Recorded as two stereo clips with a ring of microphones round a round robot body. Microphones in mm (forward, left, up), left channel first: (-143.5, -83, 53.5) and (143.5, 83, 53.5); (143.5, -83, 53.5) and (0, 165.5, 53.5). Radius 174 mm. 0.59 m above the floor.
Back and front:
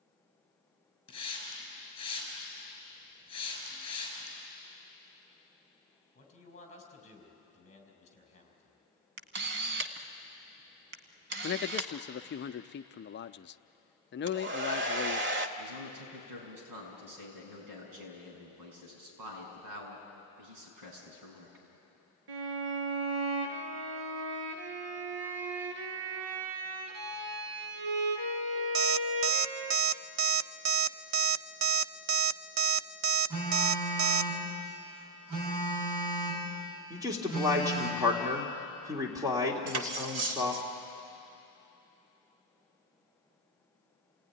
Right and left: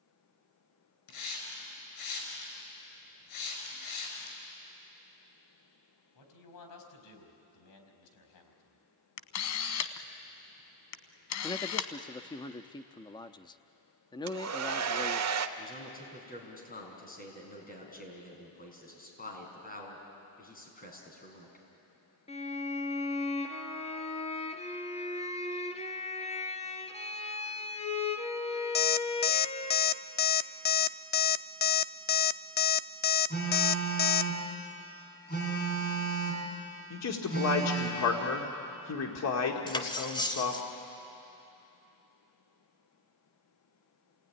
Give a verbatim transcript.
What do you want us to do? Demanded Mister Hamilton. We make a distance of a few hundred feet from the lodges. The newly arrived warriors... It was on the tip of Durban's tongue to say that no doubt Jerry had been placed as a spy at the Bower, but he suppressed this remark. You just obliged me, partner, he replied in his own soft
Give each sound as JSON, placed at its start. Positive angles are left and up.
{"t": 1.1, "sound": "a hiss", "azimuth_deg": -75, "distance_m": 6.0}
{"t": 6.2, "sound": "a man speaking", "azimuth_deg": -80, "distance_m": 5.0}
{"t": 9.2, "sound": "a camera shutter", "azimuth_deg": -25, "distance_m": 1.3}
{"t": 11.4, "sound": "a man speaking", "azimuth_deg": -125, "distance_m": 0.6}
{"t": 14.3, "sound": "a hair dryer", "azimuth_deg": 90, "distance_m": 1.2}
{"t": 15.6, "sound": "a man speaking", "azimuth_deg": 0, "distance_m": 6.0}
{"t": 22.3, "sound": "a violin", "azimuth_deg": 10, "distance_m": 2.0}
{"t": 28.8, "sound": "an alarm clock", "azimuth_deg": -5, "distance_m": 0.6}
{"t": 33.3, "sound": "a phone buzzing", "azimuth_deg": -5, "distance_m": 7.0}
{"t": 36.9, "sound": "a man speaking", "azimuth_deg": -50, "distance_m": 2.0}
{"t": 39.7, "sound": "cutlery clinking", "azimuth_deg": 15, "distance_m": 1.6}